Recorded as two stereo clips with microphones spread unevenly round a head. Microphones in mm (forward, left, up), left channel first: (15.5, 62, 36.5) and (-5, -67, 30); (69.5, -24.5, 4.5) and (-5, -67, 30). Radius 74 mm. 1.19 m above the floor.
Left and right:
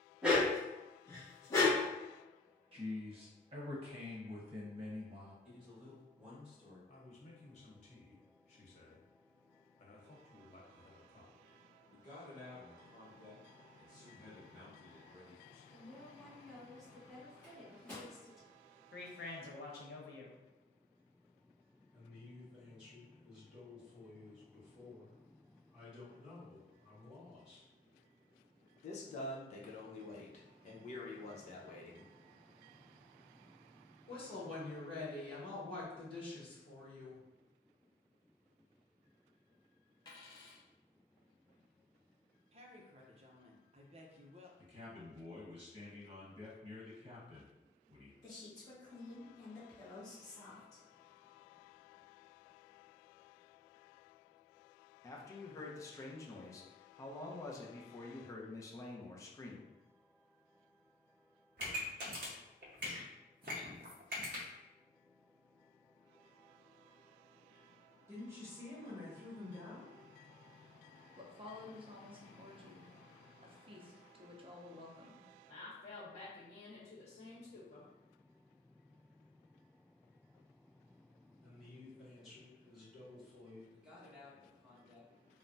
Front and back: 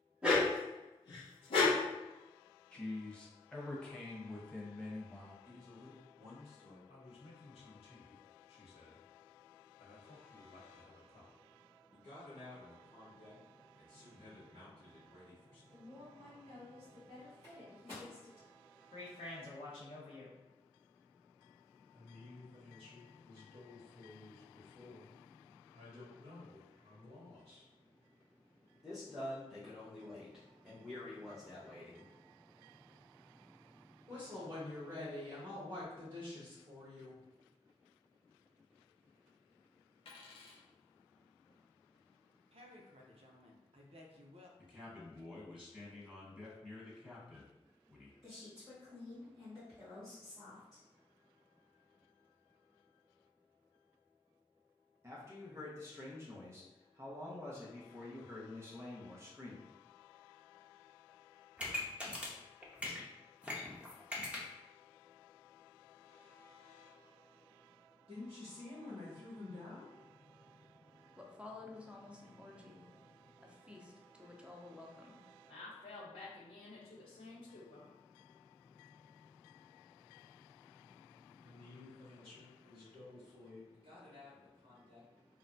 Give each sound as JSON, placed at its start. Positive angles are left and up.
{"t": 0.2, "sound": "a dog barking", "azimuth_deg": 180, "distance_m": 0.6}
{"t": 2.7, "sound": "a man speaking", "azimuth_deg": -50, "distance_m": 1.0}
{"t": 5.5, "sound": "a man speaking", "azimuth_deg": 180, "distance_m": 1.5}
{"t": 6.9, "sound": "a man speaking", "azimuth_deg": 40, "distance_m": 1.0}
{"t": 11.9, "sound": "a man speaking", "azimuth_deg": 145, "distance_m": 1.2}
{"t": 15.7, "sound": "a woman speaking", "azimuth_deg": 175, "distance_m": 1.2}
{"t": 17.4, "sound": "a microwave", "azimuth_deg": 165, "distance_m": 1.8}
{"t": 18.9, "sound": "a man speaking", "azimuth_deg": 75, "distance_m": 0.8}
{"t": 21.9, "sound": "a man speaking", "azimuth_deg": 180, "distance_m": 1.7}
{"t": 28.8, "sound": "a man speaking", "azimuth_deg": 120, "distance_m": 0.7}
{"t": 34.1, "sound": "a woman speaking", "azimuth_deg": 130, "distance_m": 1.1}
{"t": 40.0, "sound": "a dropped coin", "azimuth_deg": 35, "distance_m": 0.6}
{"t": 42.5, "sound": "a woman speaking", "azimuth_deg": -140, "distance_m": 0.5}
{"t": 44.6, "sound": "a man speaking", "azimuth_deg": -55, "distance_m": 1.2}
{"t": 48.2, "sound": "a woman speaking", "azimuth_deg": 145, "distance_m": 1.6}
{"t": 55.0, "sound": "a man speaking", "azimuth_deg": 140, "distance_m": 0.6}
{"t": 61.6, "sound": "a pop", "azimuth_deg": -95, "distance_m": 0.6}
{"t": 68.1, "sound": "a woman speaking", "azimuth_deg": -165, "distance_m": 1.2}
{"t": 71.2, "sound": "a woman speaking", "azimuth_deg": -60, "distance_m": 0.6}
{"t": 75.5, "sound": "a woman speaking", "azimuth_deg": 35, "distance_m": 0.9}
{"t": 81.4, "sound": "a man speaking", "azimuth_deg": 175, "distance_m": 1.7}
{"t": 83.7, "sound": "a man speaking", "azimuth_deg": 180, "distance_m": 0.9}